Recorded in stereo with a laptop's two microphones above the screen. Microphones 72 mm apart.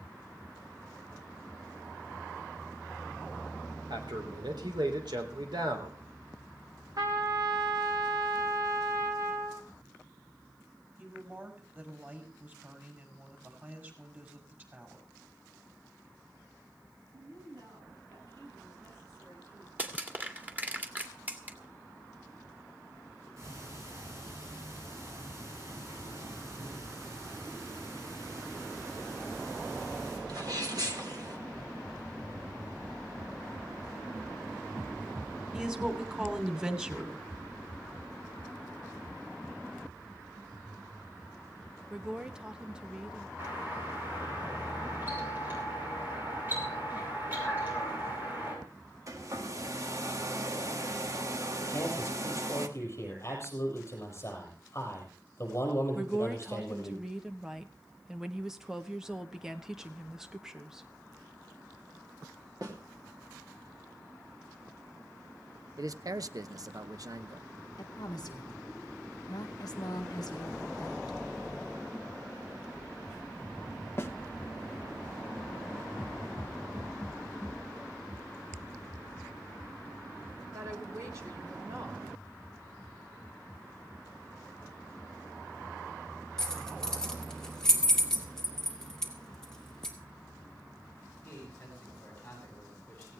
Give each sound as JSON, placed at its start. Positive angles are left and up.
{"t": 3.9, "sound": "a man speaking", "side_deg": -85, "distance_m": 3.0}
{"t": 7.0, "sound": "a trumpet", "side_deg": -60, "distance_m": 1.7}
{"t": 11.0, "sound": "a woman speaking", "side_deg": -30, "distance_m": 6.5}
{"t": 17.1, "sound": "a woman speaking", "side_deg": -85, "distance_m": 7.5}
{"t": 19.8, "sound": "crushing", "side_deg": -25, "distance_m": 2.0}
{"t": 23.4, "sound": "ticking", "side_deg": -45, "distance_m": 6.0}
{"t": 30.3, "sound": "a sneeze", "side_deg": -60, "distance_m": 1.9}
{"t": 35.5, "sound": "a woman speaking", "side_deg": -15, "distance_m": 3.0}
{"t": 41.9, "sound": "a woman speaking", "side_deg": -10, "distance_m": 0.7}
{"t": 43.4, "sound": "a doorbell", "side_deg": -30, "distance_m": 5.5}
{"t": 49.1, "sound": "a hair dryer", "side_deg": -45, "distance_m": 1.1}
{"t": 51.7, "sound": "a man speaking", "side_deg": 40, "distance_m": 6.5}
{"t": 56.0, "sound": "a woman speaking", "side_deg": -5, "distance_m": 1.0}
{"t": 62.6, "sound": "a snare drum", "side_deg": -65, "distance_m": 3.0}
{"t": 65.8, "sound": "a man speaking", "side_deg": -55, "distance_m": 0.8}
{"t": 67.8, "sound": "a woman speaking", "side_deg": 60, "distance_m": 1.6}
{"t": 74.0, "sound": "a snare drum", "side_deg": 35, "distance_m": 0.8}
{"t": 80.5, "sound": "a woman speaking", "side_deg": -45, "distance_m": 4.0}
{"t": 86.4, "sound": "keys jangling", "side_deg": 10, "distance_m": 2.0}
{"t": 91.2, "sound": "a man speaking", "side_deg": 25, "distance_m": 7.5}